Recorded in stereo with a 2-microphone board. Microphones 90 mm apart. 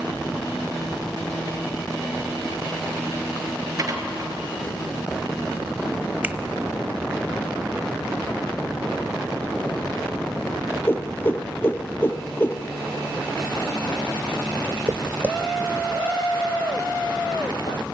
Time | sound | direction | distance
3.8 | dishes clattering | 35° right (ahead or behind) | 3.5 m
6.2 | a finger snap | 20° right (ahead or behind) | 0.9 m
10.8 | a whoosh | 25° left (ahead or behind) | 1.5 m
14.9 | footsteps | 35° right (ahead or behind) | 0.9 m